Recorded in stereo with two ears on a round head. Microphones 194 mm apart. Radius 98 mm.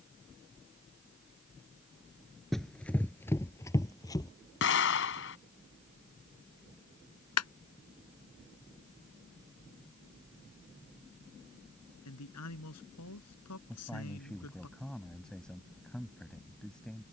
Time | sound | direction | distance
2.5 | running footsteps | centre (ahead or behind) | ?
4.6 | an explosion | 60° left (ahead or behind) | ?
7.4 | a clap | 80° left | ?
12.1 | a man speaking | 90° left | ?
13.7 | a man speaking | 5° left (ahead or behind) | ?